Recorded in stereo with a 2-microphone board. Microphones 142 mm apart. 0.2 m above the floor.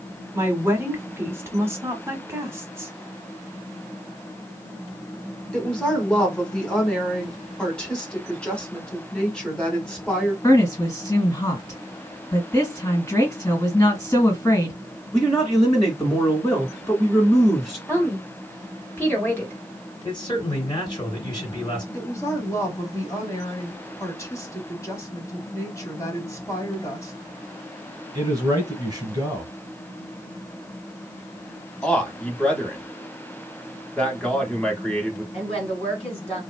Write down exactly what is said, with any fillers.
My wedding feast must not lack guests. It was our love of the unerring, artistic adjustment of nature that inspired. Ernest was soon hot, but this time Drakestail was not so afraid. We do not eliminate the moral will, but we remove. Um, Peter waited. It's certainly natural that you should be less. It was our love of the unerring, artistic adjustment of nature that inspired us. It is right that you should go. Ah, ye brethren, that God whom I created with. And when the work is done.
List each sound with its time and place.
0.3 s a woman speaking: 15° right (ahead or behind), 1.1 m
5.5 s a woman speaking: 5° left (ahead or behind), 1.3 m
10.4 s a woman speaking: 25° left (ahead or behind), 2 m
15.1 s a man speaking: 20° left (ahead or behind), 1.6 m
17.9 s a woman speaking: 15° left (ahead or behind), 1.3 m
20.0 s a man speaking: 30° left (ahead or behind), 2.0 m
21.9 s a woman speaking: 20° left (ahead or behind), 1.2 m
28.1 s a man speaking: 25° right (ahead or behind), 1.5 m
31.8 s a man speaking: 10° left (ahead or behind), 1.0 m
35.3 s a woman speaking: 45° left (ahead or behind), 2 m